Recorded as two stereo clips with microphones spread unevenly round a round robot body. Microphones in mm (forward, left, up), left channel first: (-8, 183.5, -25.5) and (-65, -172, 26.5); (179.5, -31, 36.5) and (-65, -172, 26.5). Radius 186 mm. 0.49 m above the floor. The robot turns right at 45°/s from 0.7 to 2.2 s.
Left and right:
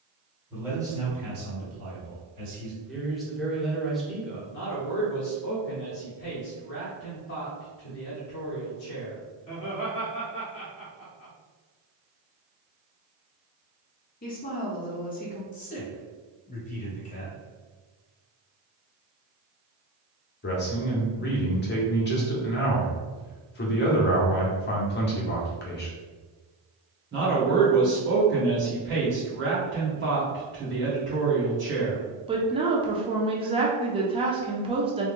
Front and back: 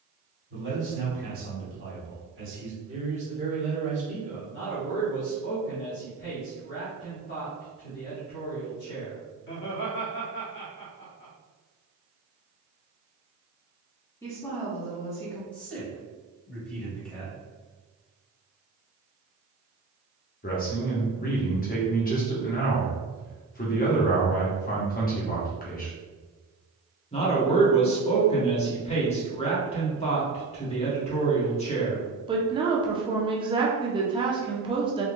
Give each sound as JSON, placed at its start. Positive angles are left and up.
{"t": 0.5, "sound": "a man speaking", "azimuth_deg": 170, "distance_m": 1.8}
{"t": 2.8, "sound": "a man speaking", "azimuth_deg": 160, "distance_m": 1.0}
{"t": 4.5, "sound": "a man speaking", "azimuth_deg": 55, "distance_m": 1.0}
{"t": 9.5, "sound": "laughter", "azimuth_deg": 30, "distance_m": 1.5}
{"t": 14.2, "sound": "a woman speaking", "azimuth_deg": 105, "distance_m": 0.8}
{"t": 15.5, "sound": "a man speaking", "azimuth_deg": 115, "distance_m": 1.3}
{"t": 20.4, "sound": "a man speaking", "azimuth_deg": 70, "distance_m": 0.9}
{"t": 27.1, "sound": "a man speaking", "azimuth_deg": -35, "distance_m": 1.9}
{"t": 32.3, "sound": "a woman speaking", "azimuth_deg": -170, "distance_m": 0.6}